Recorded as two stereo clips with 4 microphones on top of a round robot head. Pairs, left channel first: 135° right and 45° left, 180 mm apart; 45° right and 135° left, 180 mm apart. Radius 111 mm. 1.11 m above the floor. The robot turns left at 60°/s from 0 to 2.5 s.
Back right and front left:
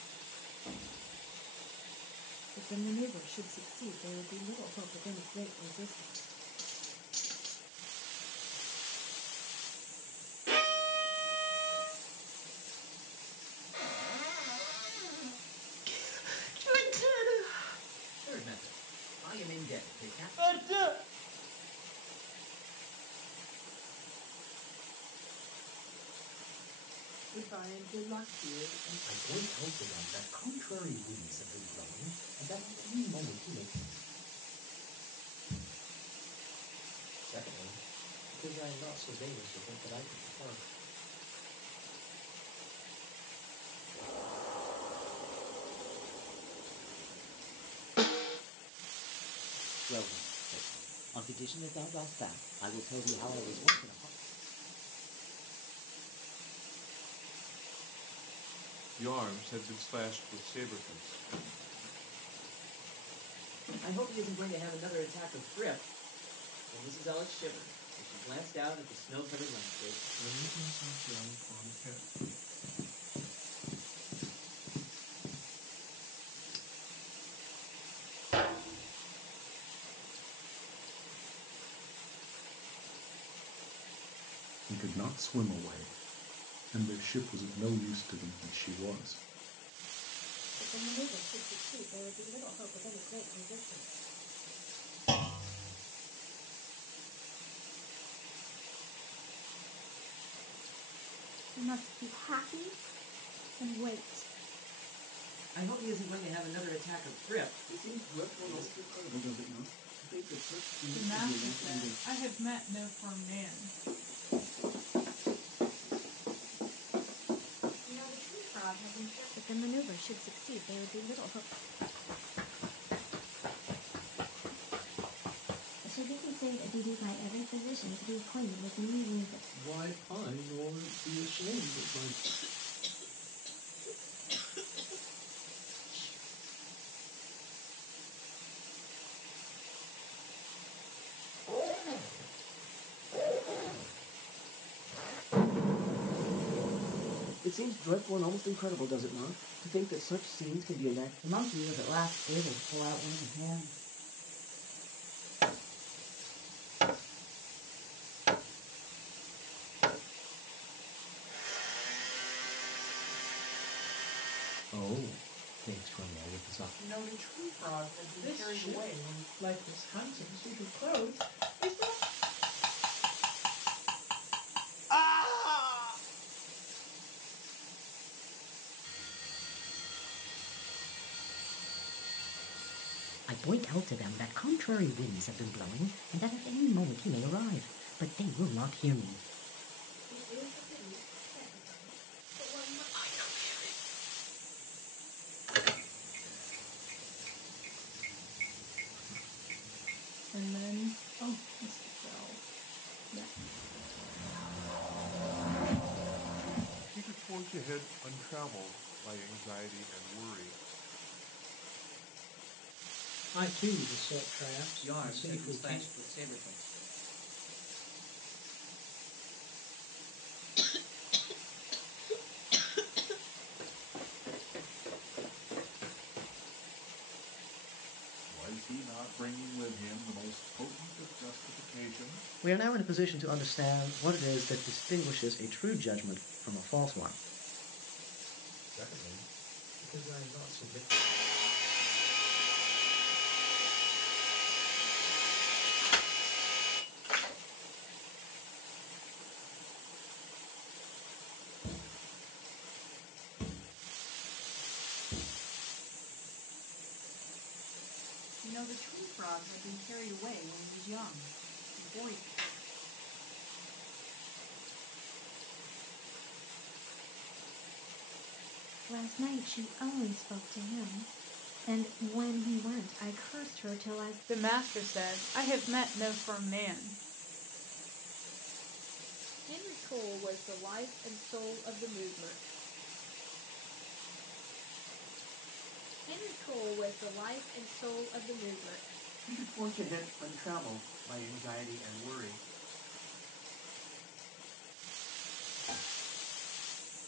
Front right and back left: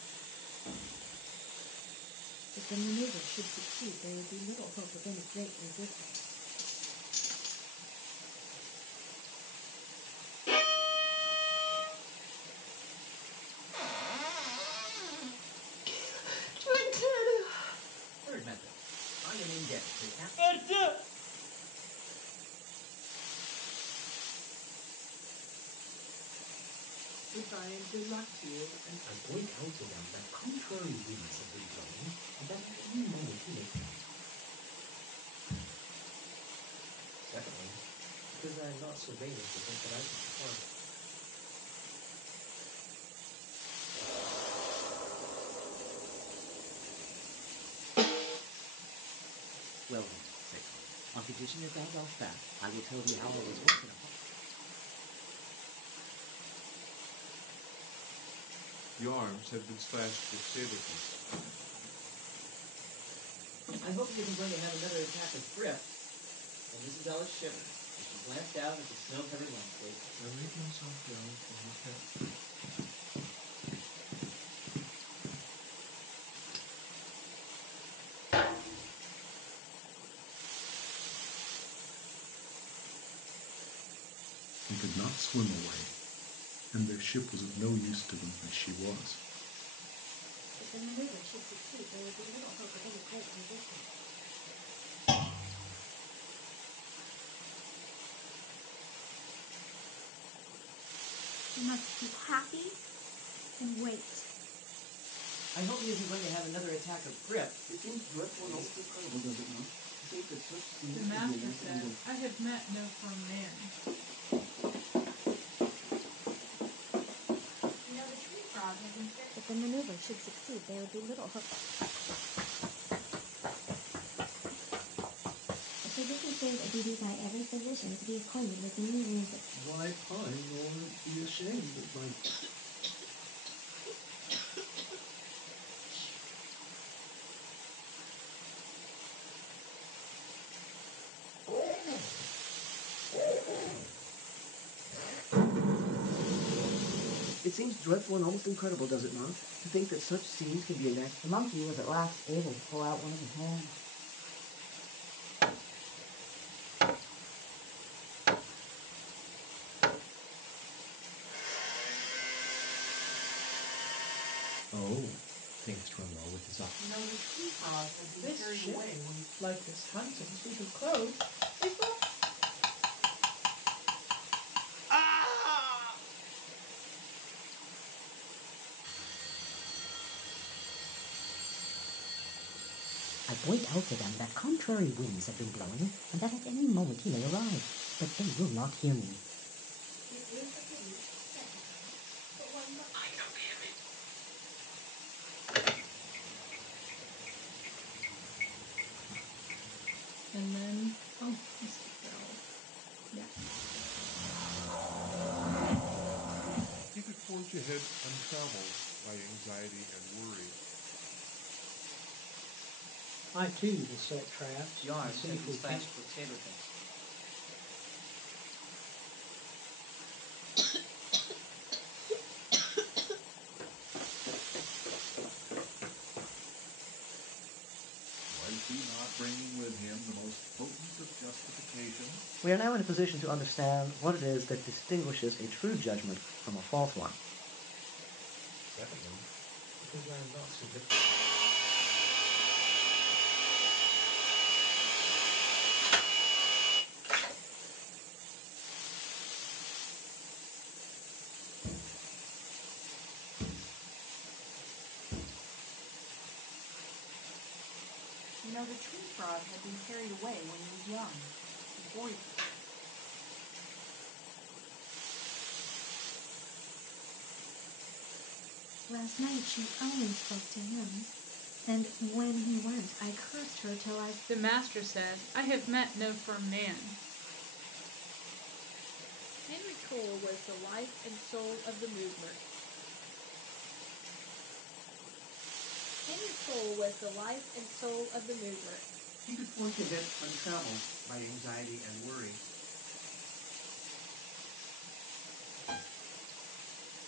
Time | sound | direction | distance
0.7 | an explosion | 40° right | 1.2 m
2.6 | a woman speaking | 85° right | 0.9 m
6.1 | a dropped coin | 45° right | 1.5 m
10.5 | a violin | 15° left | 1.8 m
13.7 | a cupboard door | 135° right | 1.3 m
15.9 | a sneeze | 20° left | 0.9 m
18.3 | a man speaking | 175° right | 4 m
20.4 | a scream | 15° right | 0.6 m
27.3 | a woman speaking | 25° right | 2.0 m
29.1 | a man speaking | straight behind | 3 m
33.7 | a thud | 15° left | 2 m
37.2 | a man speaking | 175° right | 3 m
44.0 | an explosion | 165° left | 3.5 m
48.0 | a snare drum | 170° right | 3 m
49.9 | a man speaking | 160° left | 0.8 m
53.1 | a pop | 175° left | 2.5 m
59.0 | a man speaking | 40° right | 1.1 m
61.1 | a drawer | 170° right | 2 m
63.8 | a man speaking | 170° right | 3 m
70.2 | a man speaking | 155° left | 2.0 m
72.2 | tapping | 165° left | 0.8 m
76.3 | scissors | 140° right | 0.9 m
78.3 | knocking | 5° right | 0.9 m
84.7 | a man speaking | 30° right | 0.8 m
90.6 | a woman speaking | 160° left | 1.5 m
95.1 | a clunk | 25° right | 1.9 m
101.6 | a woman speaking | 25° right | 0.6 m
105.5 | a man speaking | 5° left | 1.9 m
107.7 | a man speaking | 165° right | 2.0 m
110.9 | a woman speaking | 155° left | 1.9 m
113.9 | running footsteps | 155° right | 1.3 m
117.9 | a woman speaking | 175° left | 2.5 m
119.4 | a woman speaking | 150° right | 0.5 m
121.5 | running footsteps | 160° right | 2 m
125.8 | a woman speaking | 105° right | 0.9 m
129.5 | a woman speaking | 50° right | 1.5 m
132.2 | a cough | 175° left | 3 m
135.9 | whispering | 110° right | 1.1 m
141.5 | a zipper | 55° right | 0.6 m
145.3 | a door slam | 140° left | 0.8 m
147.4 | a man speaking | 65° right | 0.7 m
151.2 | a woman speaking | 20° left | 1.1 m
155.4 | hammering | 95° left | 0.5 m
161.2 | a blender | 5° left | 1.6 m
164.7 | a man speaking | 70° right | 1.0 m
166.8 | a woman speaking | 170° right | 4 m
168.2 | a woman speaking | 115° right | 1.4 m
170.9 | cutlery clinking | 55° right | 1.1 m
174.9 | a scream | 155° left | 0.9 m
178.8 | a bell | 150° right | 2.0 m
183.3 | a man speaking | 115° right | 0.5 m
190.1 | a woman speaking | 165° right | 3 m
192.9 | whispering | 160° left | 1.5 m
195.5 | an alarm | 40° left | 0.8 m
200.3 | a woman speaking | 60° right | 1.0 m
203.4 | a whoosh | 160° right | 2.5 m
206.9 | a man speaking | 55° right | 0.8 m
213.3 | a man speaking | 150° right | 1.1 m
214.8 | a man speaking | 130° right | 1.2 m
220.6 | a cough | 155° right | 1.2 m
223.6 | footsteps | 20° right | 1.9 m
228.3 | a man speaking | 165° left | 2.5 m
232.4 | a man speaking | 120° right | 0.7 m
238.7 | a man speaking | straight behind | 3.5 m
240.9 | a hair dryer | 165° right | 1.9 m
245.8 | crushing | 165° left | 2.5 m
251.6 | a thud | 170° left | 1.3 m
258.4 | a woman speaking | 150° right | 1.5 m
262.4 | a clap | 165° right | 4 m
268.9 | a woman speaking | 40° right | 1.1 m
274.3 | a woman speaking | 120° left | 0.7 m
279.5 | a woman speaking | 20° right | 0.6 m
286.1 | a woman speaking | 155° right | 1.2 m
289.3 | a man speaking | 30° right | 1.8 m
295.7 | a piano | straight behind | 2.0 m